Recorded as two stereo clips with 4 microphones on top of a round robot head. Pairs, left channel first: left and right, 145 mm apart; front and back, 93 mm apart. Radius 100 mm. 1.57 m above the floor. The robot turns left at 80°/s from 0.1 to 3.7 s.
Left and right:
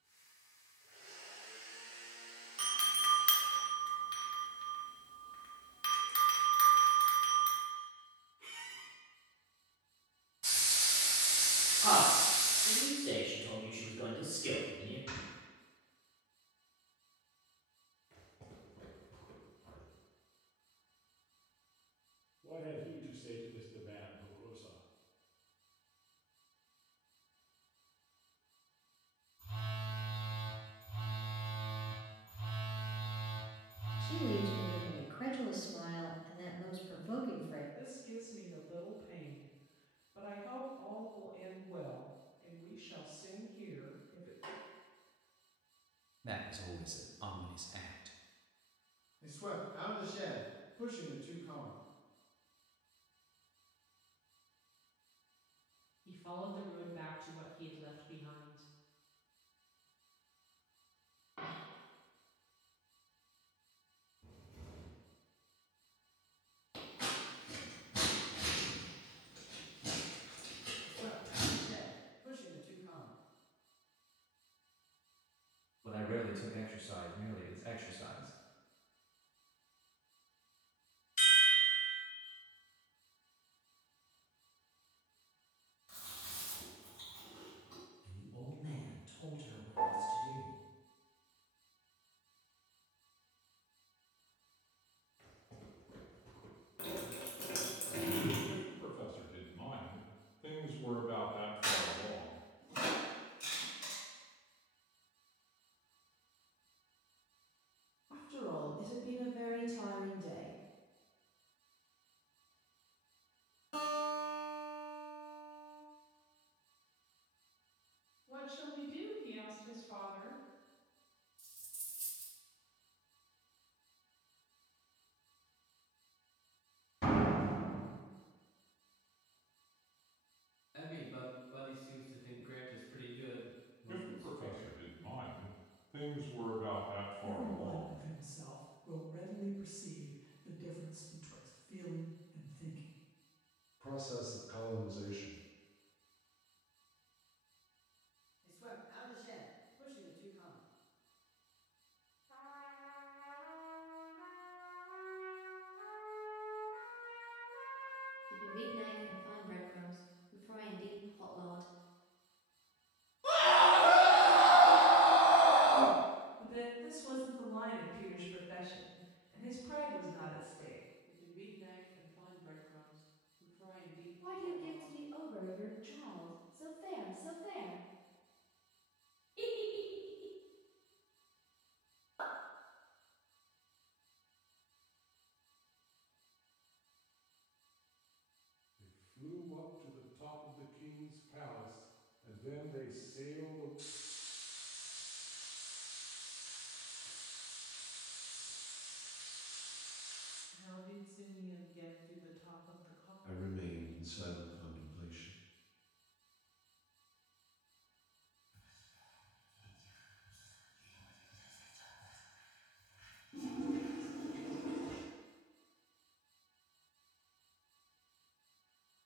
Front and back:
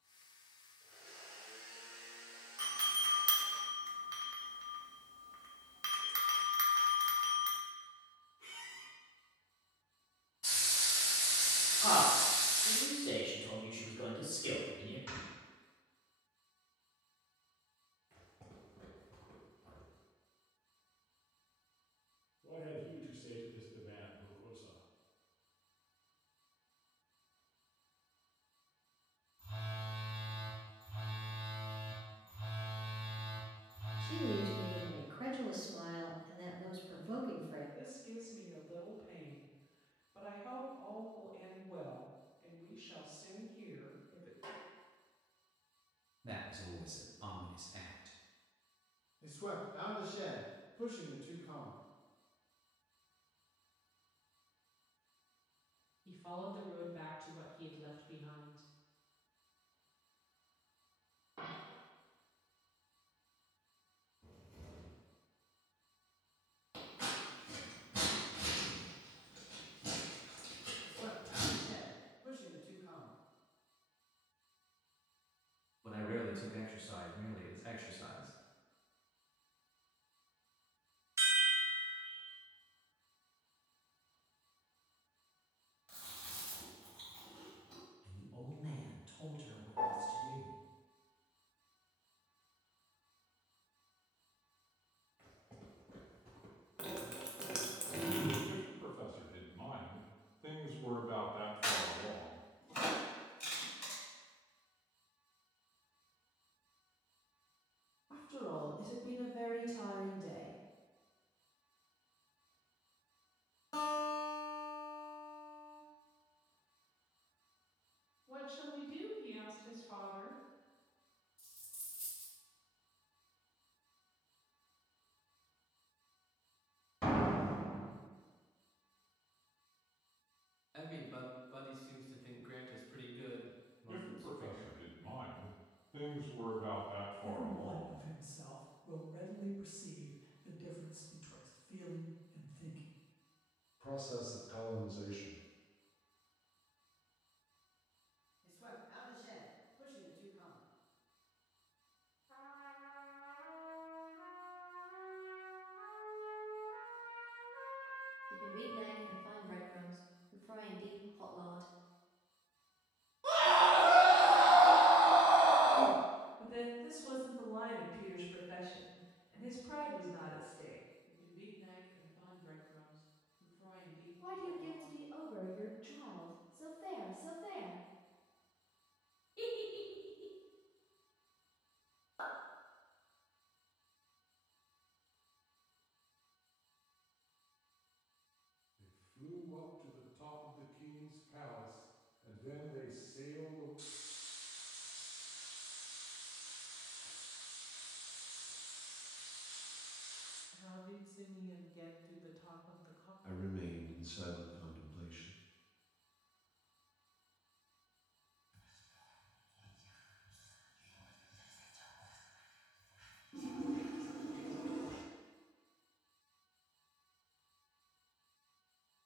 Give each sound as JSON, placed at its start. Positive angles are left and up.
{"t": 0.8, "sound": "a blender", "azimuth_deg": -105, "distance_m": 1.6}
{"t": 2.6, "sound": "a doorbell", "azimuth_deg": -130, "distance_m": 0.5}
{"t": 8.4, "sound": "a squeak", "azimuth_deg": 15, "distance_m": 0.6}
{"t": 10.4, "sound": "frying", "azimuth_deg": -25, "distance_m": 0.9}
{"t": 11.8, "sound": "a man speaking", "azimuth_deg": 35, "distance_m": 0.9}
{"t": 15.1, "sound": "snoring", "azimuth_deg": 70, "distance_m": 1.5}
{"t": 18.1, "sound": "footsteps", "azimuth_deg": 140, "distance_m": 1.7}
{"t": 22.4, "sound": "a man speaking", "azimuth_deg": -20, "distance_m": 0.7}
{"t": 29.4, "sound": "a phone buzzing", "azimuth_deg": 100, "distance_m": 1.6}
{"t": 34.0, "sound": "a woman speaking", "azimuth_deg": 150, "distance_m": 0.7}
{"t": 37.8, "sound": "a woman speaking", "azimuth_deg": 75, "distance_m": 1.3}
{"t": 44.4, "sound": "a snare drum", "azimuth_deg": 140, "distance_m": 1.1}
{"t": 46.2, "sound": "a man speaking", "azimuth_deg": -145, "distance_m": 0.5}
{"t": 49.2, "sound": "a man speaking", "azimuth_deg": 0, "distance_m": 0.8}
{"t": 56.0, "sound": "a woman speaking", "azimuth_deg": 85, "distance_m": 1.0}
{"t": 61.4, "sound": "a dropped coin", "azimuth_deg": 160, "distance_m": 1.1}
{"t": 64.2, "sound": "a cupboard door", "azimuth_deg": 75, "distance_m": 1.8}
{"t": 66.7, "sound": "scissors", "azimuth_deg": 120, "distance_m": 1.7}
{"t": 70.8, "sound": "a man speaking", "azimuth_deg": 75, "distance_m": 1.6}
{"t": 75.8, "sound": "a man speaking", "azimuth_deg": 75, "distance_m": 1.2}
{"t": 81.2, "sound": "a chime", "azimuth_deg": 120, "distance_m": 0.7}
{"t": 85.9, "sound": "chewing", "azimuth_deg": 75, "distance_m": 1.8}
{"t": 88.0, "sound": "a woman speaking", "azimuth_deg": 100, "distance_m": 1.3}
{"t": 89.8, "sound": "a piano", "azimuth_deg": 165, "distance_m": 0.7}
{"t": 95.2, "sound": "footsteps", "azimuth_deg": 120, "distance_m": 1.8}
{"t": 96.8, "sound": "dripping", "azimuth_deg": 95, "distance_m": 0.5}
{"t": 98.5, "sound": "a man speaking", "azimuth_deg": 135, "distance_m": 0.7}
{"t": 101.6, "sound": "a crack", "azimuth_deg": 60, "distance_m": 1.9}
{"t": 108.1, "sound": "a woman speaking", "azimuth_deg": 50, "distance_m": 0.8}
{"t": 113.7, "sound": "a guitar", "azimuth_deg": 50, "distance_m": 0.8}
{"t": 118.3, "sound": "a woman speaking", "azimuth_deg": 70, "distance_m": 1.5}
{"t": 121.4, "sound": "a dropped coin", "azimuth_deg": 30, "distance_m": 1.7}
{"t": 127.0, "sound": "a door slam", "azimuth_deg": 70, "distance_m": 1.6}
{"t": 130.7, "sound": "a man speaking", "azimuth_deg": 90, "distance_m": 1.0}
{"t": 133.9, "sound": "a man speaking", "azimuth_deg": -155, "distance_m": 0.6}
{"t": 137.2, "sound": "a man speaking", "azimuth_deg": 5, "distance_m": 1.0}
{"t": 143.8, "sound": "a man speaking", "azimuth_deg": 20, "distance_m": 1.0}
{"t": 148.4, "sound": "a man speaking", "azimuth_deg": 70, "distance_m": 1.7}
{"t": 152.3, "sound": "a trumpet", "azimuth_deg": 50, "distance_m": 0.8}
{"t": 158.3, "sound": "a woman speaking", "azimuth_deg": 120, "distance_m": 0.9}
{"t": 163.2, "sound": "a scream", "azimuth_deg": 140, "distance_m": 0.9}
{"t": 166.4, "sound": "a woman speaking", "azimuth_deg": 55, "distance_m": 1.2}
{"t": 171.1, "sound": "a woman speaking", "azimuth_deg": -10, "distance_m": 0.8}
{"t": 174.2, "sound": "a woman speaking", "azimuth_deg": 80, "distance_m": 0.8}
{"t": 179.4, "sound": "a giggle", "azimuth_deg": 30, "distance_m": 1.7}
{"t": 182.2, "sound": "a clap", "azimuth_deg": 15, "distance_m": 0.6}
{"t": 188.8, "sound": "a man speaking", "azimuth_deg": 45, "distance_m": 0.9}
{"t": 193.8, "sound": "frying", "azimuth_deg": 80, "distance_m": 1.7}
{"t": 200.5, "sound": "a woman speaking", "azimuth_deg": 50, "distance_m": 0.6}
{"t": 203.2, "sound": "a man speaking", "azimuth_deg": 75, "distance_m": 0.6}
{"t": 208.5, "sound": "whispering", "azimuth_deg": 95, "distance_m": 0.8}
{"t": 213.3, "sound": "a splash", "azimuth_deg": 40, "distance_m": 0.9}